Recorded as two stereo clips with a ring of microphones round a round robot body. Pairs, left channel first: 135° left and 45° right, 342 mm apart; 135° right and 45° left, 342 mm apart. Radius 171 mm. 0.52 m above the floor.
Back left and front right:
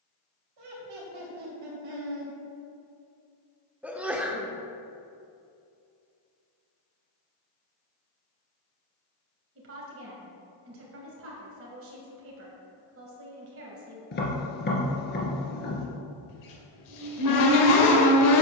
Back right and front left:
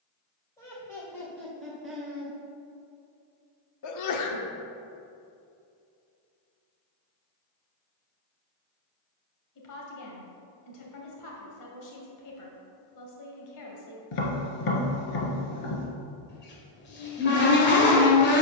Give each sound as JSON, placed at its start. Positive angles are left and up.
{"t": 0.6, "sound": "laughter", "azimuth_deg": -55, "distance_m": 2.5}
{"t": 3.8, "sound": "a sneeze", "azimuth_deg": -130, "distance_m": 1.0}
{"t": 9.6, "sound": "a woman speaking", "azimuth_deg": -95, "distance_m": 2.5}
{"t": 14.1, "sound": "tapping", "azimuth_deg": -165, "distance_m": 2.0}
{"t": 16.3, "sound": "a cupboard door", "azimuth_deg": 165, "distance_m": 1.8}